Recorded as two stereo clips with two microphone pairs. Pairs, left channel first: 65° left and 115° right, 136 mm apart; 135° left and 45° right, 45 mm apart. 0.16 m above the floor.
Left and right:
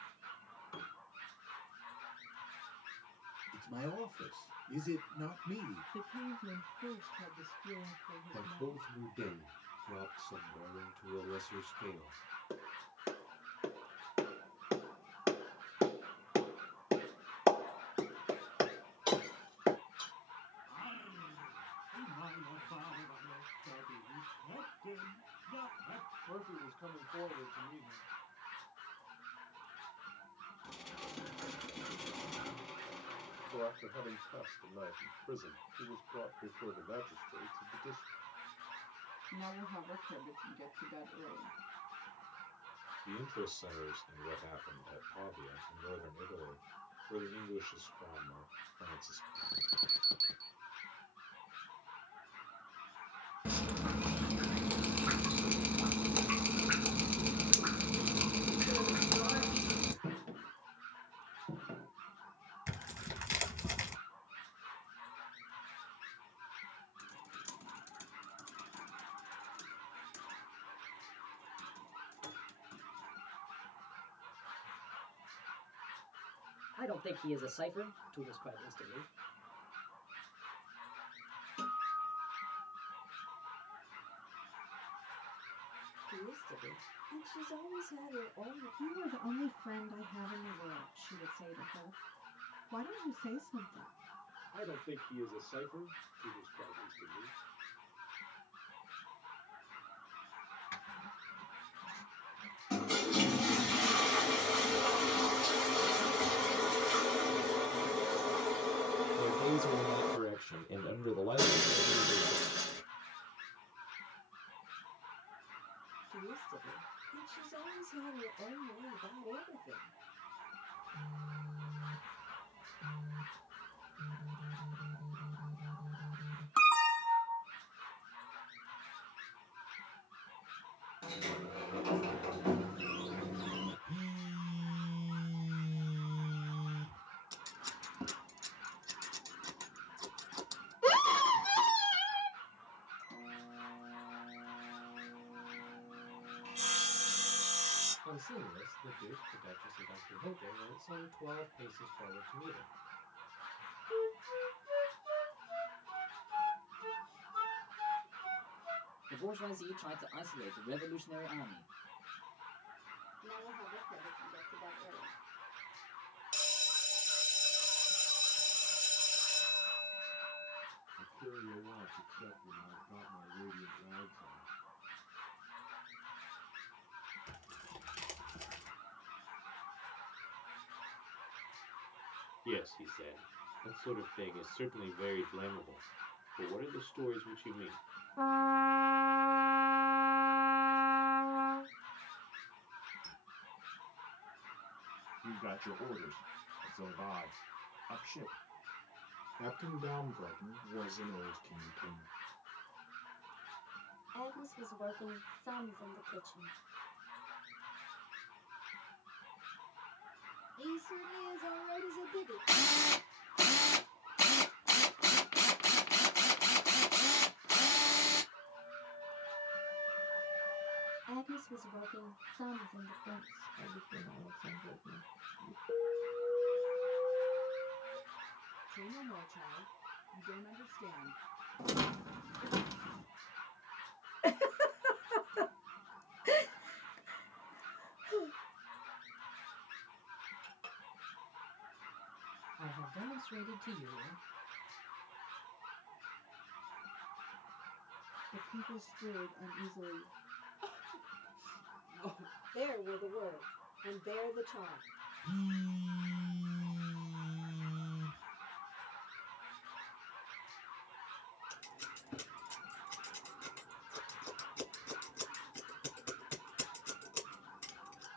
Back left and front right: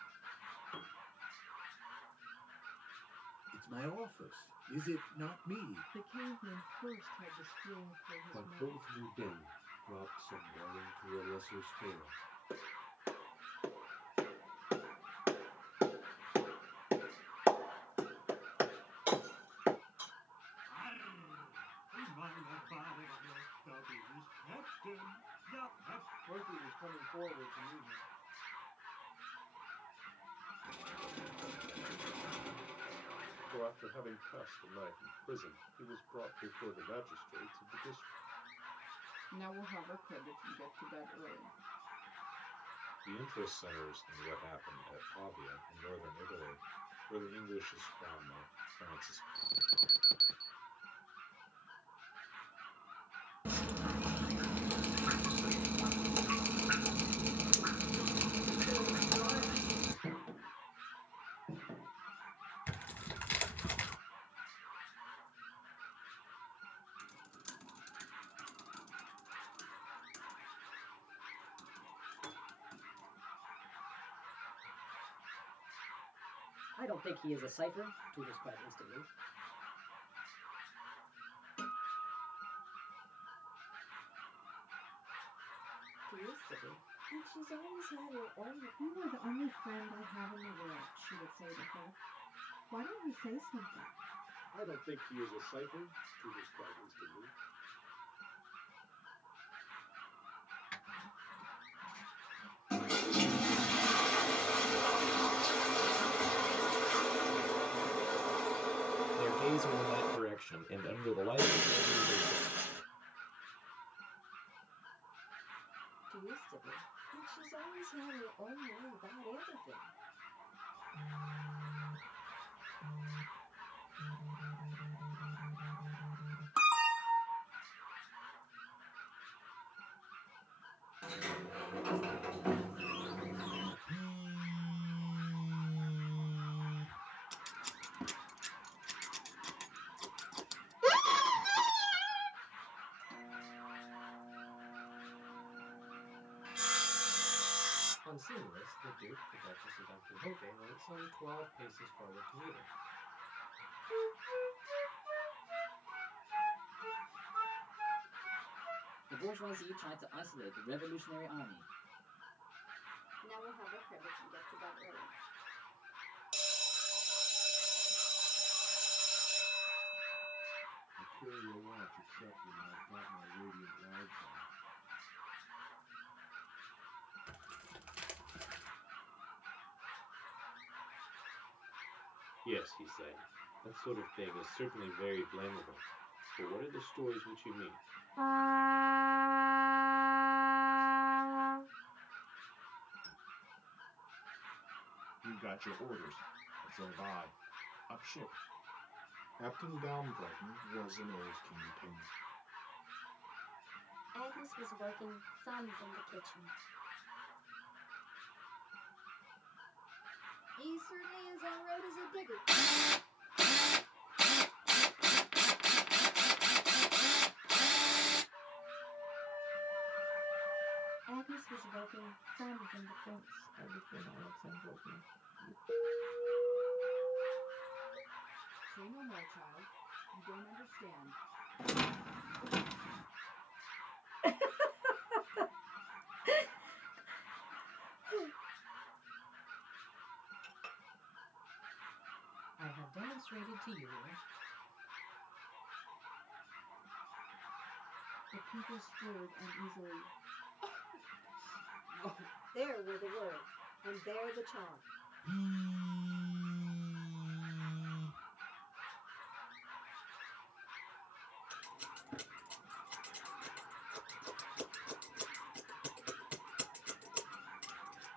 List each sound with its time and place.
0.7 s a piano: 110° left, 0.7 m
3.5 s a man speaking: 80° right, 1.7 m
5.9 s a woman speaking: 110° right, 1.9 m
8.3 s a man speaking: 25° right, 1.2 m
12.5 s a clap: 50° right, 1.7 m
19.1 s hammering: 65° right, 2 m
20.7 s singing: 55° left, 0.6 m
26.3 s a man speaking: 40° right, 1.3 m
30.6 s dishes clattering: 25° right, 0.8 m
33.5 s a man speaking: 140° right, 1.2 m
39.3 s a woman speaking: 115° right, 1.1 m
43.0 s a man speaking: 125° right, 1.8 m
49.4 s an alarm: 130° right, 1.1 m
53.5 s dripping: 45° right, 0.6 m
60.0 s footsteps: 110° right, 1.2 m; by 61.9 s 40° right, 0.9 m
62.7 s tearing paper: 175° left, 1.3 m
67.0 s typing on a keyboard: 175° right, 1.1 m
72.2 s a piano: 95° right, 2 m
76.8 s a man speaking: 35° right, 2.5 m
81.6 s a guitar: 170° left, 1.9 m
86.1 s a woman speaking: 50° right, 2.0 m
88.8 s a woman speaking: 35° right, 2.0 m
94.5 s a man speaking: 70° right, 1.7 m
100.7 s a squeak: 110° left, 0.9 m
102.7 s a toilet flushing: 150° left, 1.5 m
109.2 s a man speaking: 55° left, 1.3 m
111.4 s breaking glass: 55° right, 1.3 m
116.1 s a woman speaking: 110° right, 1.4 m
120.7 s a phone buzzing: 70° right, 1.7 m
126.6 s an alarm: 10° right, 0.8 m
131.0 s a sliding door: 95° right, 1.6 m
133.8 s a phone buzzing: 100° right, 2.5 m
137.3 s scissors: 130° right, 0.6 m
140.8 s a scream: 10° left, 1.0 m
143.0 s a microwave: 95° right, 2.5 m
146.4 s sawing: 115° right, 0.7 m
148.1 s a man speaking: 110° right, 1.7 m
153.9 s a flute: 90° right, 0.9 m
159.1 s a man speaking: 45° right, 1.9 m
163.2 s a woman speaking: 30° right, 1.4 m
166.3 s a bell: 115° right, 1.3 m
171.0 s a man speaking: 110° left, 1.1 m
177.3 s tearing paper: 105° right, 1.1 m
182.4 s a man speaking: straight ahead, 1.1 m
188.2 s a trumpet: 50° right, 0.5 m
193.0 s a squeak: 120° left, 0.6 m
195.2 s a man speaking: 155° right, 1.1 m
199.4 s a man speaking: 105° right, 1.6 m
204.1 s a woman speaking: 20° left, 1.2 m
210.6 s a woman speaking: 55° left, 1.3 m
212.5 s a drill: 20° left, 0.9 m
218.3 s a flute: 95° right, 1.6 m
221.1 s a woman speaking: 90° right, 1.7 m
223.1 s a woman speaking: 70° left, 1.4 m
225.7 s an alarm: 150° left, 0.9 m
228.7 s a woman speaking: 50° right, 2 m
231.6 s a rattle: 165° right, 0.5 m
234.2 s a giggle: 5° right, 0.6 m
240.4 s a clink: 125° right, 0.9 m
242.6 s a man speaking: 120° right, 1.9 m
248.3 s a woman speaking: 115° right, 1.2 m
250.6 s crying: 175° left, 0.7 m
252.5 s a woman speaking: 120° right, 1.4 m
255.2 s a phone buzzing: 45° right, 0.8 m
261.5 s scissors: 5° right, 1.2 m